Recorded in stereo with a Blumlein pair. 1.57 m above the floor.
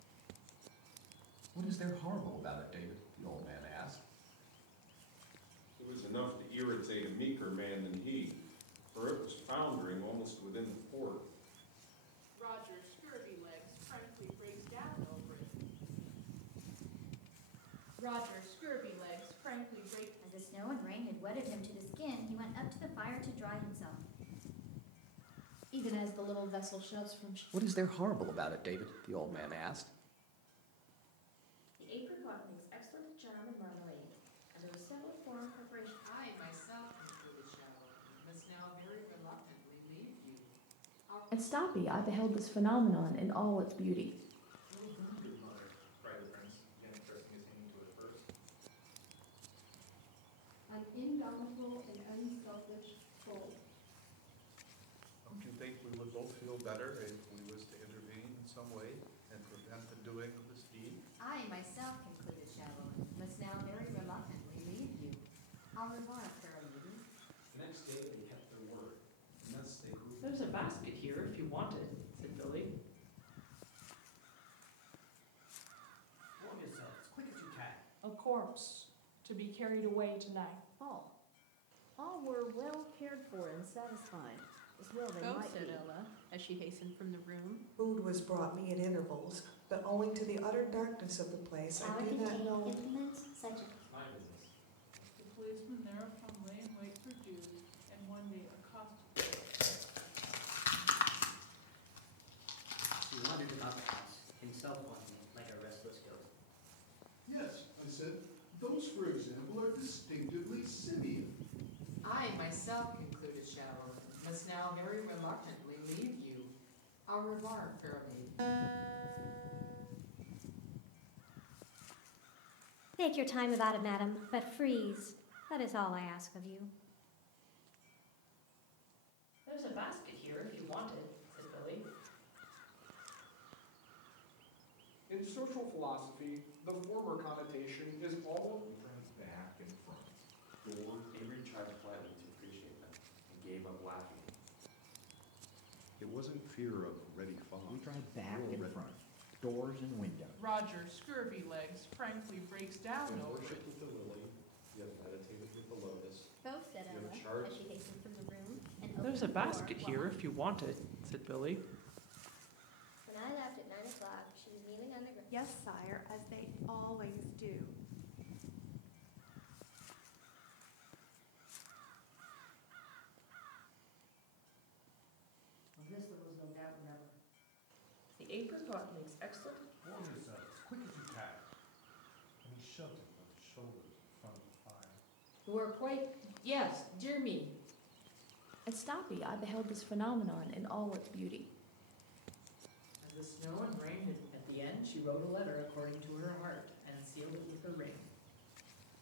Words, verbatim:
What is there horrible about it, David? The old man asked. It was enough to irritate a meeker man than he, for it was foundering almost within the port. Roger's scurvy legs frankly breaks down over it. Roger's scurvy legs frankly break. As the snow and rain had wetted him to the skin, he went up to the fire to dry himself. Even as the little vessel shoves from... Sh- what is there horrible about it, David? The old man asked. The apricot makes excellent jam and marmalade, and there was several foreign preparations. I myself am through the shower, must now very reluctantly leave you. At Stoppy, I beheld this phenomenon in all its beauty. Well done, good mother, cried the prince, again pressing his hand to her purse. An indomitable and unselfish soul. Don't you think we would both feel better if we was to intervene in some way and prevent the doing of this deed? I myself, concluded Shadowland, must now very reluctantly leave you. Au revoir, fair lady. The next day they kept their word. And thus they grew. There's a basket here if you want it, said Billy. Warm yourself as quick as you can. A corpse to be carried away tonight. All. All were well cared for and satisfied. As well they oh, might said be. Ella, as she hastened from the room. Food was brought me at intervals, but owing to the utter darkness of the place, I did not know... implements such as... My business. The policeman thereupon lay in wait for Judy, and one day accosted her. She wandered about the house, himself wanting like a restless ghost. Yes, I said, those, for example, are distinctively simian. I myself, concluded Shadowland, must now very reluctantly leave you. Au revoir, fair lady. Take your time about it, madam, but freeze. That is all I ask of you. There's a basket here if you want it, said Billy. In social philosophy, the former connotation is all back and front. Avery tried politely to appreciate them and gave up laughing. It wasn't fear of Reddy Fox. We tried back and front, doors and windows. Roger's scurvy legs frankly breaks down over it. With the lily, you have meditated with the lotus. Both said Ella, as she hastened from the room. And there's a basket here if you want it, said Billy. When I left at nine o'clock, she was kneeling on the ground. Yes, sire, as they always do. Of this there was no doubt whatever. The apricot makes excellent. Warm yourself as quick as you can. And he shoved it with his shoulders in front of the fire. You are quite, yes, dear me. At Stoppy, I beheld this phenomenon in all its beauty. As the snow and rain had, at the end, she wrote a letter according to her heart and sealed it with her ring.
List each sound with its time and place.
1.6 s a man speaking: 30° right, 1.3 m
5.8 s a man speaking: 70° left, 2 m
12.4 s a woman speaking: 65° right, 1.3 m
18.0 s a woman speaking: 60° right, 1.0 m
20.2 s a woman speaking: 40° left, 1.5 m
25.7 s a woman speaking: 40° left, 1.0 m
27.5 s a man speaking: 15° right, 0.7 m
31.8 s a woman speaking: 55° left, 2 m
36.0 s a woman speaking: 60° left, 2.0 m
41.3 s a woman speaking: 15° left, 0.7 m
44.7 s a man speaking: 65° left, 3 m
50.7 s a woman speaking: 65° left, 3 m
55.2 s a man speaking: 25° right, 1.2 m
61.2 s a woman speaking: 45° left, 1.0 m
67.5 s a man speaking: 45° left, 3 m
70.2 s a woman speaking: 55° left, 1.9 m
76.4 s a man speaking: 45° left, 3 m
78.0 s a woman speaking: 65° right, 0.7 m
80.8 s a woman speaking: 35° right, 0.5 m
85.2 s a woman speaking: 50° right, 0.7 m
87.8 s a woman speaking: 45° right, 1.2 m
91.7 s a woman speaking: 15° left, 1.3 m
93.8 s a man speaking: 60° left, 3.5 m
95.2 s a woman speaking: 40° left, 1.8 m
99.2 s tearing paper: 65° left, 0.6 m
103.1 s a man speaking: 55° left, 1.5 m
107.3 s a man speaking: 65° left, 2.5 m
112.0 s a woman speaking: 60° left, 2 m
118.4 s a guitar: 60° right, 0.7 m
123.0 s a woman speaking: 35° left, 0.6 m
129.5 s a woman speaking: 45° left, 3 m
135.1 s a man speaking: 55° left, 2 m
138.6 s a man speaking: 65° left, 1.7 m
141.1 s a man speaking: 45° left, 1.9 m
146.0 s a man speaking: 45° left, 0.9 m
147.7 s a man speaking: 15° left, 0.6 m
150.4 s a woman speaking: 20° right, 1.3 m
153.1 s a man speaking: 40° left, 2.5 m
156.4 s a woman speaking: 10° right, 0.9 m
159.0 s a woman speaking: 25° right, 0.6 m
163.1 s a woman speaking: 60° left, 0.7 m
165.3 s a woman speaking: 60° left, 0.5 m
175.8 s a man speaking: 25° left, 2 m
178.2 s a woman speaking: 15° left, 1.6 m
179.8 s a man speaking: 15° left, 1.6 m
185.5 s a woman speaking: 45° left, 1.1 m
188.7 s a woman speaking: 10° left, 0.8 m
193.0 s a woman speaking: 55° left, 1.8 m
194.3 s a man speaking: 65° left, 1.4 m